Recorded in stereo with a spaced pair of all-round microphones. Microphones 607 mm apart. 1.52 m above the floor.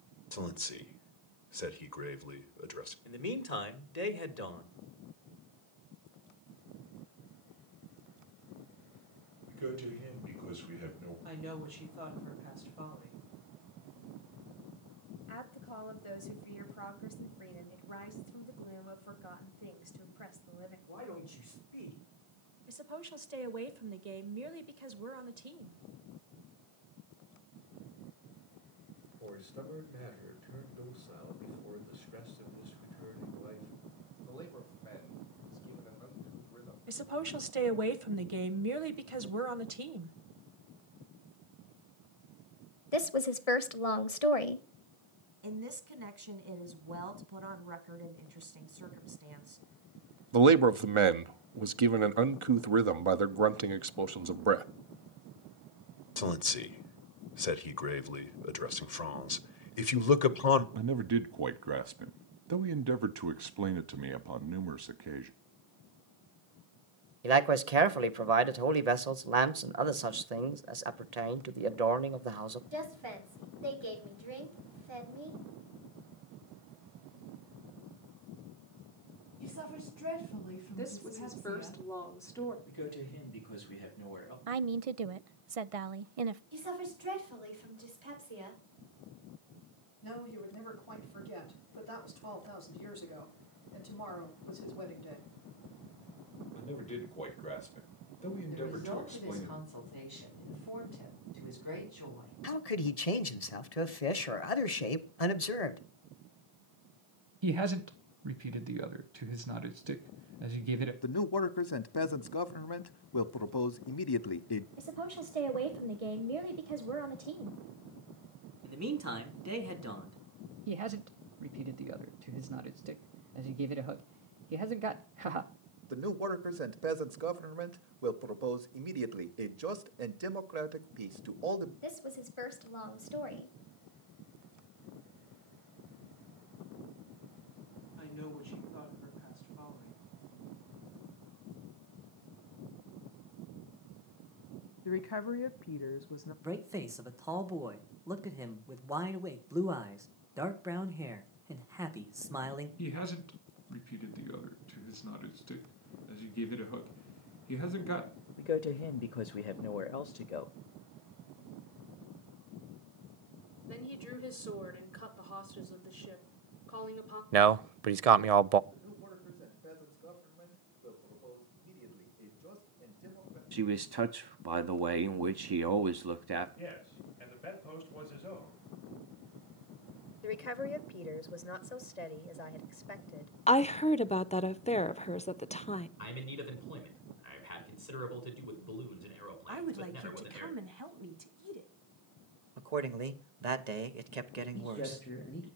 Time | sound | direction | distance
0.3 | a man speaking | 80° left | 1.9 m
3.0 | a man speaking | 75° left (ahead or behind) | 2 m
9.5 | a man speaking | 55° right (ahead or behind) | 6 m
11.2 | a woman speaking | 55° right (ahead or behind) | 6 m
15.3 | a woman speaking | 50° left (ahead or behind) | 3 m
20.9 | a man speaking | 65° left (ahead or behind) | 3.5 m
22.7 | a woman speaking | 85° right | 1.9 m
29.2 | a man speaking | 65° left (ahead or behind) | 5 m
34.2 | a man speaking | 5° left (ahead or behind) | 7.5 m
36.9 | a woman speaking | 50° right (ahead or behind) | 1.4 m
42.9 | a woman speaking | 65° left (ahead or behind) | 1.4 m
45.4 | a woman speaking | 50° right (ahead or behind) | 1.9 m
50.3 | a man speaking | 50° right (ahead or behind) | 0.8 m
56.2 | a man speaking | 70° left (ahead or behind) | 1.1 m
60.8 | a man speaking | 40° right (ahead or behind) | 0.6 m
67.2 | a man speaking | 70° right (ahead or behind) | 1.3 m
72.7 | a woman speaking | 40° right (ahead or behind) | 4.5 m
79.4 | a woman speaking | 25° left (ahead or behind) | 8.5 m
80.8 | a woman speaking | 5° left (ahead or behind) | 4.5 m
82.7 | a man speaking | 35° left (ahead or behind) | 9 m
84.5 | a woman speaking | 60° right (ahead or behind) | 0.7 m
86.5 | a woman speaking | 45° right (ahead or behind) | 7 m
90.0 | a woman speaking | 35° left (ahead or behind) | 8 m
96.5 | a man speaking | 10° left (ahead or behind) | 7 m
98.5 | a woman speaking | 30° left (ahead or behind) | 5.5 m
102.4 | a man speaking | 65° left (ahead or behind) | 1.4 m
107.4 | a man speaking | 45° right (ahead or behind) | 1.2 m
111.0 | a man speaking | 40° left (ahead or behind) | 0.6 m
114.8 | a woman speaking | 60° right (ahead or behind) | 1.4 m
118.6 | a man speaking | 25° right (ahead or behind) | 3.5 m
120.7 | a man speaking | 55° right (ahead or behind) | 0.9 m
125.9 | a man speaking | 70° right (ahead or behind) | 1.3 m
131.8 | a woman speaking | 50° left (ahead or behind) | 4 m
138.0 | a woman speaking | 25° left (ahead or behind) | 10 m
144.8 | a woman speaking | 40° left (ahead or behind) | 0.6 m
146.4 | a man speaking | 5° right (ahead or behind) | 2.0 m
152.8 | a man speaking | 25° left (ahead or behind) | 2.5 m
158.4 | a man speaking | 85° left | 0.8 m
163.7 | a woman speaking | 65° left (ahead or behind) | 3.5 m
167.3 | a man speaking | 65° right (ahead or behind) | 0.7 m
168.7 | a man speaking | 50° right (ahead or behind) | 8 m
173.5 | a man speaking | 40° right (ahead or behind) | 0.7 m
176.6 | a man speaking | 65° left (ahead or behind) | 7 m
180.2 | a woman speaking | 80° left | 1.3 m
183.5 | a woman speaking | 10° left (ahead or behind) | 0.7 m
186.0 | a man speaking | 80° left | 5 m
189.5 | a woman speaking | 40° right (ahead or behind) | 2.5 m
192.6 | a man speaking | 85° right | 1.4 m
194.5 | a man speaking | 15° left (ahead or behind) | 3.5 m